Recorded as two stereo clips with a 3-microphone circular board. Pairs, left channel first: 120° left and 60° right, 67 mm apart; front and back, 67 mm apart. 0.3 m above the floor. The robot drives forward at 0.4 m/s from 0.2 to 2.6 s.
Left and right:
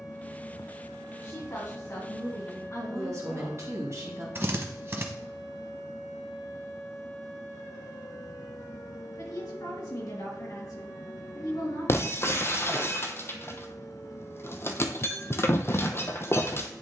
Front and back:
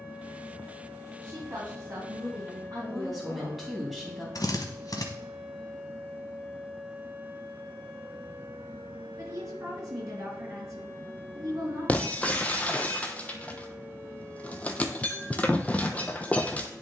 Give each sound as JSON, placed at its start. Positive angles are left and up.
{"t": 1.2, "sound": "a woman speaking", "azimuth_deg": 140, "distance_m": 2.5}
{"t": 2.8, "sound": "a woman speaking", "azimuth_deg": -90, "distance_m": 2.5}
{"t": 4.3, "sound": "a drill", "azimuth_deg": -10, "distance_m": 1.2}
{"t": 9.2, "sound": "a woman speaking", "azimuth_deg": 145, "distance_m": 4.0}
{"t": 11.9, "sound": "breaking glass", "azimuth_deg": 70, "distance_m": 0.7}